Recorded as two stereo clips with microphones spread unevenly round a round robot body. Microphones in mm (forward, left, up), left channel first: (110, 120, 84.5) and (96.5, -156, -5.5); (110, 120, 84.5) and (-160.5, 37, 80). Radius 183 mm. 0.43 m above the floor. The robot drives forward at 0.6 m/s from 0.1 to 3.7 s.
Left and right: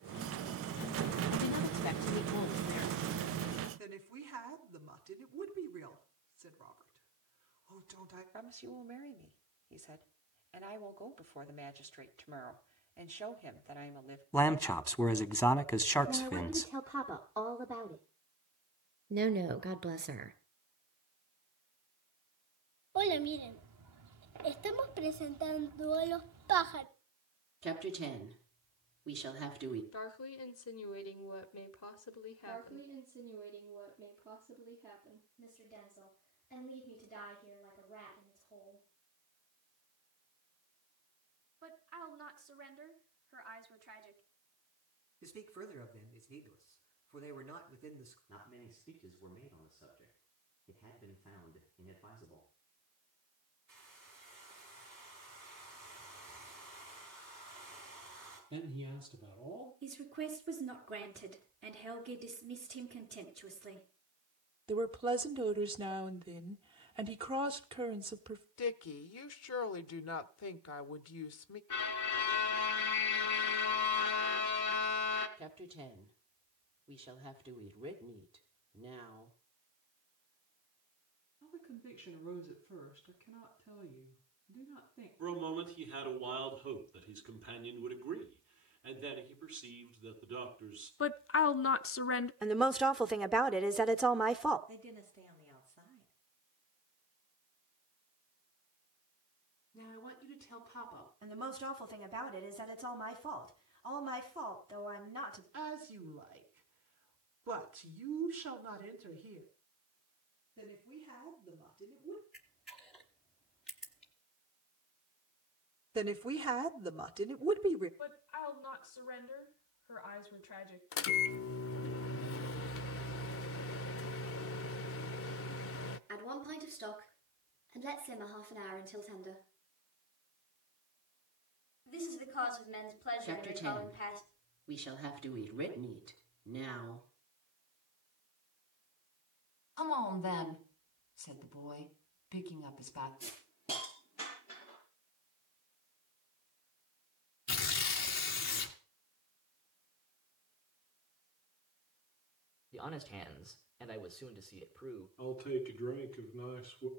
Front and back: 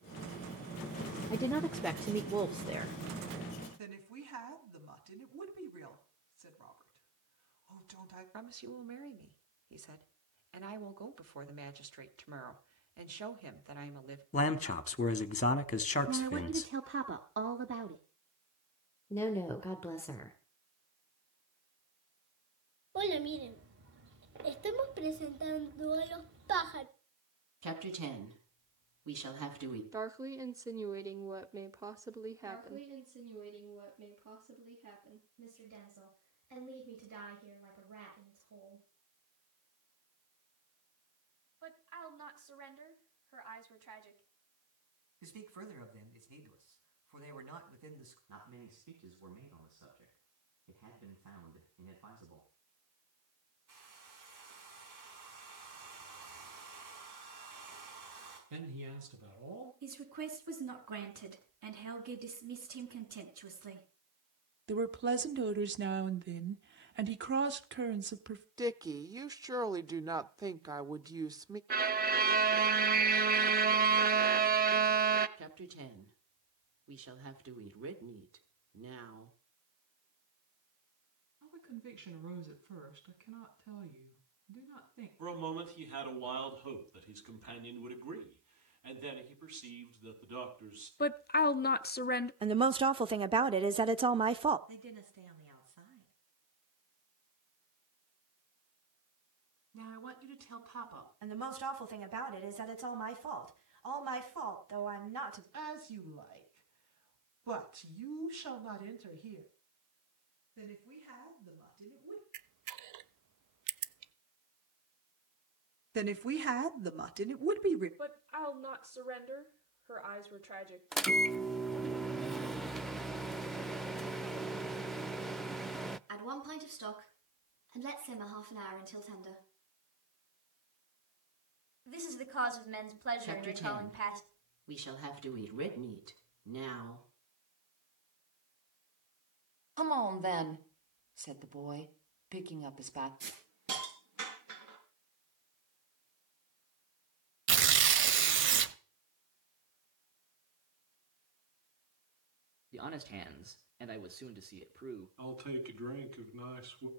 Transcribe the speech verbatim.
I did not expect to meet wolves there. Then if we had the mutton, it would be real, said Robert. Oh, don't I promise you will marry me, he said, and I will go before the magistrate tomorrow and show him that I am a living... Lamb chops were as exotic as shark's fins. I want you to tell Papa all about it. No, no, God bless her. Hola, miren. Estamos presentando a los pájaros. Chapter ten. We shall have to eat. Darkly insinuating what may possibly happen. Darkly insinuating what may possibly happen. Mister Denzel, and leave me to die here like a rat in its hole. But I'll not surrender. Her eyes were tragic. To speak further of them is needless, for they were not within the... Not many speeches were made on the subject. It had been found inadvisable. Then he asked about all. His request was not granted, and Helge dismissed him contemptuously. There were pleasant odors now and then, and he crossed currents of perf- Dickie, you surely do not think I would use me... Chapter ten. We shall have to eat red meat, now. How the conviction arose at first, I cannot tell you. I do not think... For a moment he had a wild hope that his companion would agree, and then he perceived that the doctors... But I'll not surrender. And the most awful thing about it is that it's all my fault. They didn't stay on the outside. Now I want you to tell Papa. And the most awful thing about it is that it's all my fault. All my fault, though I'm not... As you like. But you shall not enter here. Then if we had the mutton, it would... Then if we had the mutton, it would be rich. But I'll not surrender. Her eyes were tragic. Add one pint of stock, and let simmer half an hour until tender. This is the cause of men's pleasure in recalling past... We shall have to eat red meat, now. Come on, then, said the boy, picking up his bat. The honest hands, and I was soon to see it prove. I'll take a drink of nice...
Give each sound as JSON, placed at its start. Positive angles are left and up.
{"t": 1.3, "sound": "a woman speaking", "azimuth_deg": 90, "distance_m": 1.3}
{"t": 3.8, "sound": "a woman speaking", "azimuth_deg": -130, "distance_m": 3.0}
{"t": 8.3, "sound": "a woman speaking", "azimuth_deg": -145, "distance_m": 1.9}
{"t": 14.3, "sound": "a man speaking", "azimuth_deg": -25, "distance_m": 0.9}
{"t": 16.1, "sound": "a woman speaking", "azimuth_deg": -150, "distance_m": 1.2}
{"t": 19.1, "sound": "a woman speaking", "azimuth_deg": -65, "distance_m": 1.9}
{"t": 22.9, "sound": "a child speaking", "azimuth_deg": -110, "distance_m": 1.2}
{"t": 27.6, "sound": "a woman speaking", "azimuth_deg": -145, "distance_m": 5.5}
{"t": 29.9, "sound": "a woman speaking", "azimuth_deg": 125, "distance_m": 1.3}
{"t": 32.5, "sound": "a woman speaking", "azimuth_deg": -160, "distance_m": 9.0}
{"t": 35.4, "sound": "a woman speaking", "azimuth_deg": 175, "distance_m": 8.0}
{"t": 41.6, "sound": "a woman speaking", "azimuth_deg": -145, "distance_m": 4.0}
{"t": 45.2, "sound": "a man speaking", "azimuth_deg": -155, "distance_m": 4.0}
{"t": 48.3, "sound": "a man speaking", "azimuth_deg": 180, "distance_m": 5.0}
{"t": 53.7, "sound": "a hair dryer", "azimuth_deg": -150, "distance_m": 7.0}
{"t": 58.5, "sound": "a man speaking", "azimuth_deg": -165, "distance_m": 7.0}
{"t": 59.8, "sound": "a woman speaking", "azimuth_deg": -150, "distance_m": 6.5}
{"t": 64.7, "sound": "a woman speaking", "azimuth_deg": -135, "distance_m": 1.3}
{"t": 68.6, "sound": "a woman speaking", "azimuth_deg": 125, "distance_m": 1.0}
{"t": 71.7, "sound": "a violin", "azimuth_deg": 135, "distance_m": 1.0}
{"t": 75.4, "sound": "a woman speaking", "azimuth_deg": -145, "distance_m": 1.6}
{"t": 81.4, "sound": "a woman speaking", "azimuth_deg": -175, "distance_m": 5.5}
{"t": 85.2, "sound": "a man speaking", "azimuth_deg": -140, "distance_m": 5.0}
{"t": 91.0, "sound": "a woman speaking", "azimuth_deg": 50, "distance_m": 0.9}
{"t": 92.4, "sound": "a woman speaking", "azimuth_deg": -125, "distance_m": 0.7}
{"t": 94.7, "sound": "a woman speaking", "azimuth_deg": -160, "distance_m": 7.0}
{"t": 99.7, "sound": "a woman speaking", "azimuth_deg": 170, "distance_m": 6.5}
{"t": 101.2, "sound": "a woman speaking", "azimuth_deg": -160, "distance_m": 4.0}
{"t": 105.5, "sound": "a woman speaking", "azimuth_deg": -135, "distance_m": 4.0}
{"t": 110.6, "sound": "a woman speaking", "azimuth_deg": -165, "distance_m": 8.0}
{"t": 112.3, "sound": "a camera shutter", "azimuth_deg": 180, "distance_m": 0.8}
{"t": 116.0, "sound": "a woman speaking", "azimuth_deg": -135, "distance_m": 1.1}
{"t": 118.0, "sound": "a woman speaking", "azimuth_deg": 130, "distance_m": 2.0}
{"t": 120.9, "sound": "a microwave", "azimuth_deg": 105, "distance_m": 0.7}
{"t": 126.1, "sound": "a woman speaking", "azimuth_deg": -155, "distance_m": 8.0}
{"t": 131.9, "sound": "a woman speaking", "azimuth_deg": 160, "distance_m": 4.5}
{"t": 133.2, "sound": "a woman speaking", "azimuth_deg": -150, "distance_m": 5.5}
{"t": 139.8, "sound": "a woman speaking", "azimuth_deg": 135, "distance_m": 2.5}
{"t": 143.2, "sound": "a hiss", "azimuth_deg": -175, "distance_m": 5.5}
{"t": 147.5, "sound": "tearing paper", "azimuth_deg": 145, "distance_m": 0.8}
{"t": 152.7, "sound": "a man speaking", "azimuth_deg": -155, "distance_m": 1.6}
{"t": 155.2, "sound": "a man speaking", "azimuth_deg": 175, "distance_m": 6.0}